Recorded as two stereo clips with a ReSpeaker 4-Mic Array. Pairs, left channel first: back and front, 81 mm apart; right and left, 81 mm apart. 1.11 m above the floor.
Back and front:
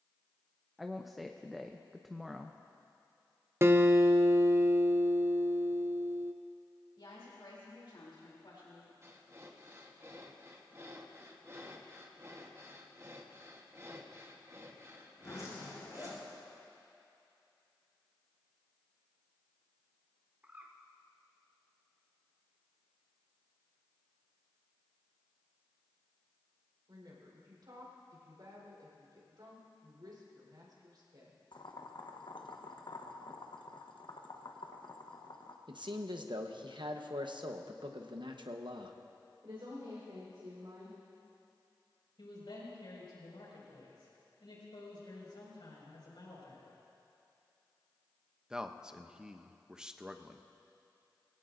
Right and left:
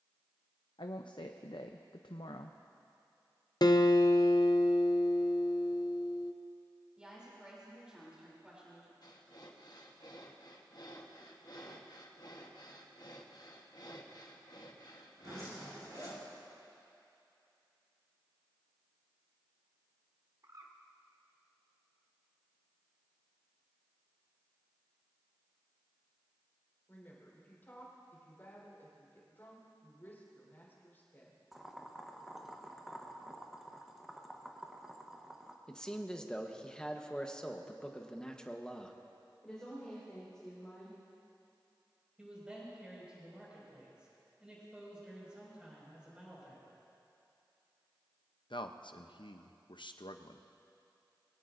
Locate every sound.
0.8 s a woman speaking: 85° right, 0.6 m
3.6 s a guitar: 60° right, 0.5 m
7.0 s a woman speaking: 170° left, 3 m
9.0 s breathing: 55° right, 1.2 m
15.2 s a zipper: 135° left, 4.5 m
20.4 s a bird: 65° left, 1.3 m
26.9 s a woman speaking: 25° right, 4 m
31.5 s boiling: 175° left, 1.0 m
35.7 s a man speaking: 10° right, 1.0 m
39.4 s a woman speaking: 10° right, 4 m
42.2 s a man speaking: 170° left, 5.5 m
48.5 s a man speaking: 80° right, 0.6 m